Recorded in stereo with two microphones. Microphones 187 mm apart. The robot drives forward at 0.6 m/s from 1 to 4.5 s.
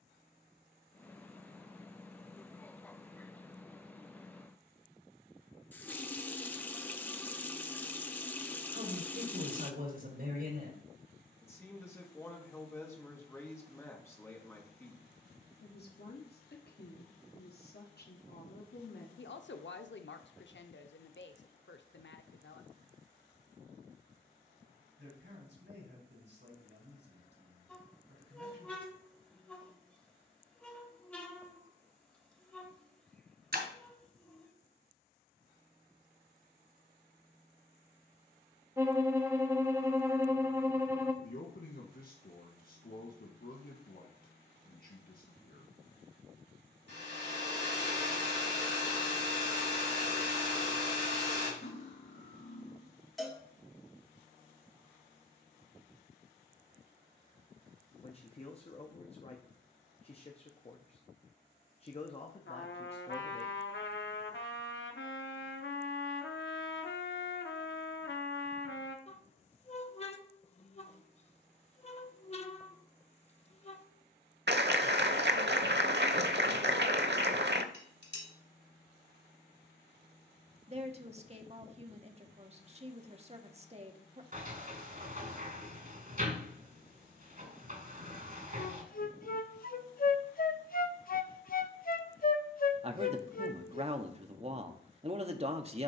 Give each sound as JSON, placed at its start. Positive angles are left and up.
{"t": 5.7, "sound": "a running tap", "side_deg": 10, "distance_m": 0.6}
{"t": 8.7, "sound": "a man speaking", "side_deg": -55, "distance_m": 5.5}
{"t": 11.4, "sound": "a man speaking", "side_deg": 15, "distance_m": 2.0}
{"t": 15.6, "sound": "a woman speaking", "side_deg": 60, "distance_m": 1.2}
{"t": 19.2, "sound": "a woman speaking", "side_deg": 75, "distance_m": 0.6}
{"t": 25.0, "sound": "a man speaking", "side_deg": -75, "distance_m": 5.5}
{"t": 27.7, "sound": "a squeak", "side_deg": 5, "distance_m": 1.8}
{"t": 33.5, "sound": "breaking glass", "side_deg": -60, "distance_m": 2.5}
{"t": 38.8, "sound": "a violin", "side_deg": -15, "distance_m": 1.1}
{"t": 41.2, "sound": "a man speaking", "side_deg": 75, "distance_m": 1.6}
{"t": 46.9, "sound": "a hair dryer", "side_deg": -75, "distance_m": 5.5}
{"t": 51.6, "sound": "cutlery clinking", "side_deg": 80, "distance_m": 4.5}
{"t": 53.2, "sound": "a cowbell", "side_deg": 0, "distance_m": 2.5}
{"t": 58.0, "sound": "a man speaking", "side_deg": 35, "distance_m": 0.8}
{"t": 62.5, "sound": "a trumpet", "side_deg": 75, "distance_m": 0.9}
{"t": 69.1, "sound": "a squeak", "side_deg": 35, "distance_m": 0.7}
{"t": 74.5, "sound": "a clap", "side_deg": -65, "distance_m": 0.7}
{"t": 77.7, "sound": "dishes clattering", "side_deg": 70, "distance_m": 2.5}
{"t": 80.7, "sound": "a woman speaking", "side_deg": -35, "distance_m": 1.0}
{"t": 84.3, "sound": "a sliding door", "side_deg": -45, "distance_m": 1.6}
{"t": 88.6, "sound": "a flute", "side_deg": 50, "distance_m": 0.7}
{"t": 92.8, "sound": "a man speaking", "side_deg": -35, "distance_m": 1.0}